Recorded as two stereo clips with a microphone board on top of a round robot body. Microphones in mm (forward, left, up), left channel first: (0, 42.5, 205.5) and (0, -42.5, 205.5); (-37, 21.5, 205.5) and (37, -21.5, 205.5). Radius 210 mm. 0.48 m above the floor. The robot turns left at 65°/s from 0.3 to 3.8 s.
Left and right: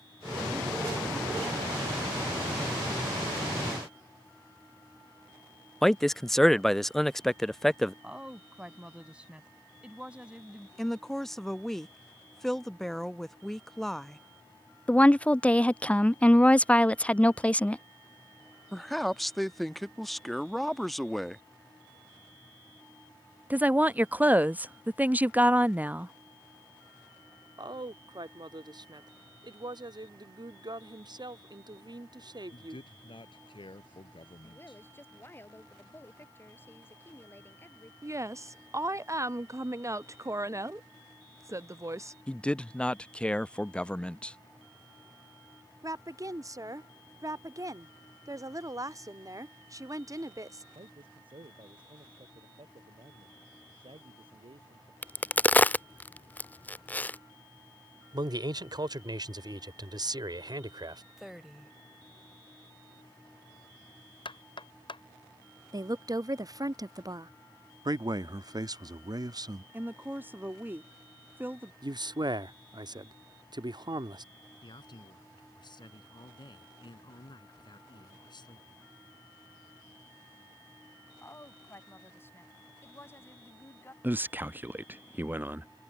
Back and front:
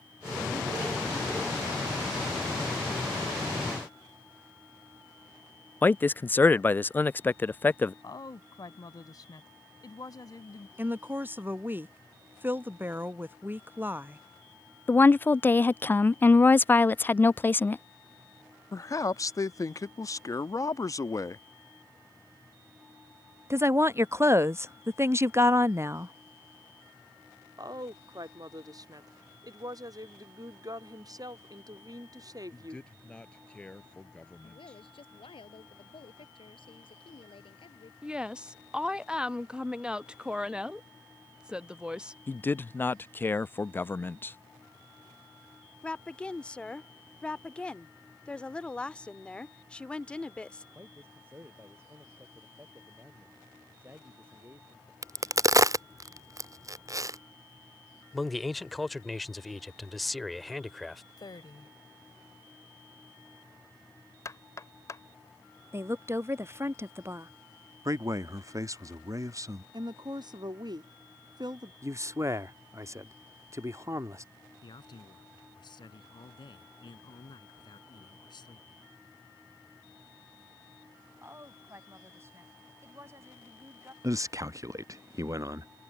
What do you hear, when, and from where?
5.8 s a man speaking: 170° left
8.0 s a woman speaking: 170° right
10.8 s a woman speaking: 5° left
14.9 s a woman speaking: 140° left
18.7 s a man speaking: straight behind
23.5 s a woman speaking: 40° right
27.6 s a woman speaking: 70° right
32.5 s a man speaking: 70° left
34.4 s a woman speaking: 155° left
38.0 s a woman speaking: 105° right
42.3 s a man speaking: 150° left
45.8 s a woman speaking: 135° right
50.8 s a man speaking: 95° right
55.0 s a crack: 20° left
58.1 s a man speaking: 120° right
61.2 s a woman speaking: 175° right
64.2 s knocking: 95° left
65.7 s a woman speaking: 80° right
67.8 s a man speaking: 70° right
69.7 s a woman speaking: 30° right
71.8 s a man speaking: 80° right
74.6 s a man speaking: 120° left
81.2 s a woman speaking: 30° left
84.0 s a man speaking: 40° right